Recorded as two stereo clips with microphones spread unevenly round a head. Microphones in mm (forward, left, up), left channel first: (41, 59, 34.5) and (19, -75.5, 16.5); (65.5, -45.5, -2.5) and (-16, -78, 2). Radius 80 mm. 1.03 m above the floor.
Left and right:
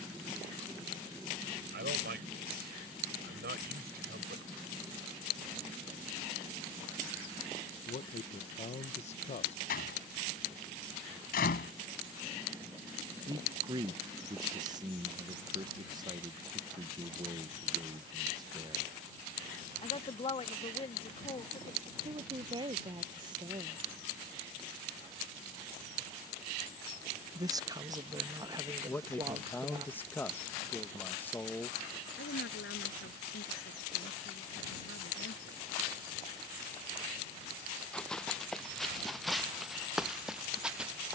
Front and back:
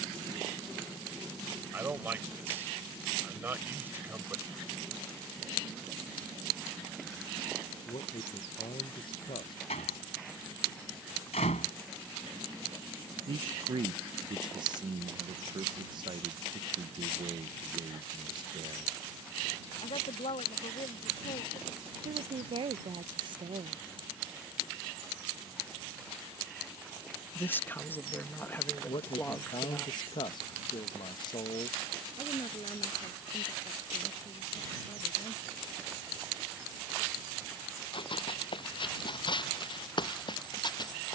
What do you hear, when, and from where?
1.7 s a man speaking: 90° right
7.9 s a man speaking: 45° left
9.7 s a door slam: 65° left
13.3 s a man speaking: 145° right
19.8 s a woman speaking: 30° left
22.0 s a woman speaking: 145° right
27.4 s a woman speaking: 40° right
28.9 s a man speaking: straight ahead
32.2 s a woman speaking: 85° left
37.9 s running footsteps: straight ahead; by 41.2 s 15° right